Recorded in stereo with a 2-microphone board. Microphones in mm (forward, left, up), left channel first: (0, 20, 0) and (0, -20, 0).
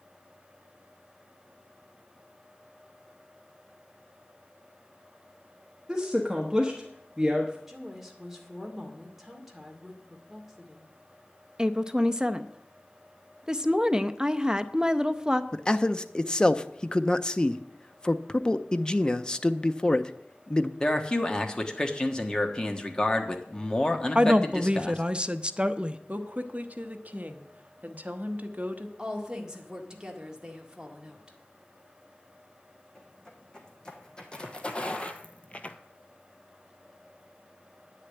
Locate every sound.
5.9 s a woman speaking: 20° right (ahead or behind), 1.3 m
7.7 s a woman speaking: 5° right (ahead or behind), 2 m
11.6 s a woman speaking: 20° right (ahead or behind), 0.5 m
15.5 s a man speaking: 20° left (ahead or behind), 0.6 m
20.8 s a man speaking: 20° left (ahead or behind), 1.3 m
24.1 s a woman speaking: 25° right (ahead or behind), 0.6 m
26.1 s a woman speaking: 45° right (ahead or behind), 0.9 m
29.0 s a woman speaking: 20° right (ahead or behind), 1.9 m
33.0 s footsteps: 20° left (ahead or behind), 2.5 m; by 35.8 s 35° left (ahead or behind), 0.8 m